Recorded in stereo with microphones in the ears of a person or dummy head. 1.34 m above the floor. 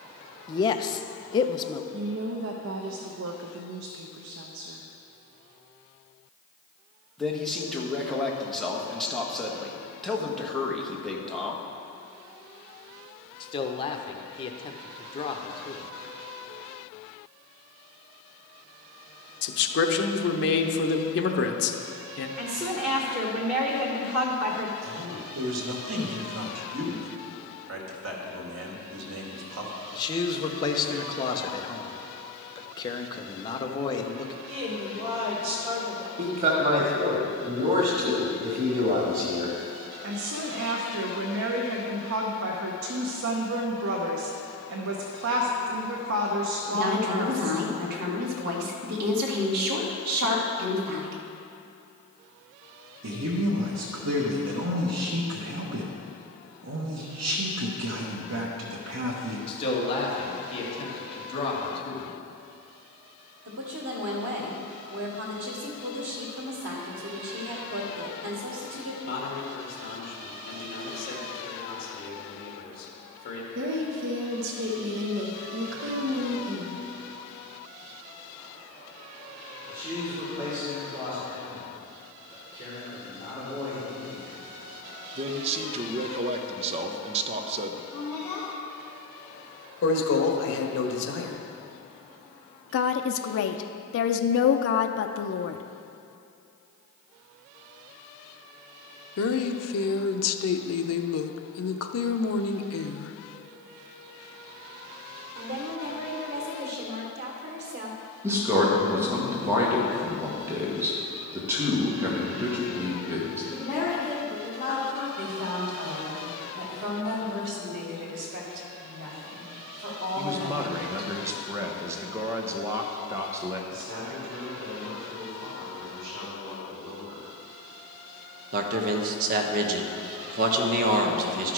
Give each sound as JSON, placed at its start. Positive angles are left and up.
{"t": 0.5, "sound": "a woman speaking", "side_deg": 25, "distance_m": 0.6}
{"t": 1.9, "sound": "a woman speaking", "side_deg": -75, "distance_m": 0.7}
{"t": 7.2, "sound": "a man speaking", "side_deg": 0, "distance_m": 1.2}
{"t": 13.4, "sound": "a man speaking", "side_deg": 30, "distance_m": 0.6}
{"t": 19.4, "sound": "a man speaking", "side_deg": 60, "distance_m": 0.9}
{"t": 22.4, "sound": "a woman speaking", "side_deg": -45, "distance_m": 1.0}
{"t": 24.8, "sound": "a man speaking", "side_deg": -80, "distance_m": 1.6}
{"t": 29.9, "sound": "a man speaking", "side_deg": 20, "distance_m": 0.9}
{"t": 34.5, "sound": "a woman speaking", "side_deg": -40, "distance_m": 2.5}
{"t": 36.2, "sound": "a man speaking", "side_deg": -35, "distance_m": 1.4}
{"t": 40.0, "sound": "a woman speaking", "side_deg": -80, "distance_m": 0.9}
{"t": 46.7, "sound": "a woman speaking", "side_deg": -60, "distance_m": 1.8}
{"t": 53.0, "sound": "a man speaking", "side_deg": -70, "distance_m": 1.1}
{"t": 59.5, "sound": "a man speaking", "side_deg": 30, "distance_m": 2.0}
{"t": 63.5, "sound": "a woman speaking", "side_deg": -60, "distance_m": 1.6}
{"t": 69.0, "sound": "a man speaking", "side_deg": 55, "distance_m": 1.8}
{"t": 73.5, "sound": "a woman speaking", "side_deg": -70, "distance_m": 1.1}
{"t": 79.7, "sound": "a man speaking", "side_deg": -25, "distance_m": 3.5}
{"t": 85.2, "sound": "a man speaking", "side_deg": -35, "distance_m": 0.8}
{"t": 87.9, "sound": "a woman speaking", "side_deg": 10, "distance_m": 1.7}
{"t": 89.8, "sound": "a man speaking", "side_deg": 65, "distance_m": 1.4}
{"t": 92.7, "sound": "a woman speaking", "side_deg": 70, "distance_m": 0.6}
{"t": 99.2, "sound": "a woman speaking", "side_deg": 80, "distance_m": 0.7}
{"t": 105.3, "sound": "a woman speaking", "side_deg": -50, "distance_m": 1.5}
{"t": 108.2, "sound": "a man speaking", "side_deg": -15, "distance_m": 1.5}
{"t": 113.5, "sound": "a woman speaking", "side_deg": 40, "distance_m": 2.5}
{"t": 115.2, "sound": "a woman speaking", "side_deg": -60, "distance_m": 3.0}
{"t": 120.2, "sound": "a man speaking", "side_deg": -15, "distance_m": 1.1}
{"t": 123.7, "sound": "a man speaking", "side_deg": -60, "distance_m": 3.0}
{"t": 128.5, "sound": "a man speaking", "side_deg": -55, "distance_m": 1.1}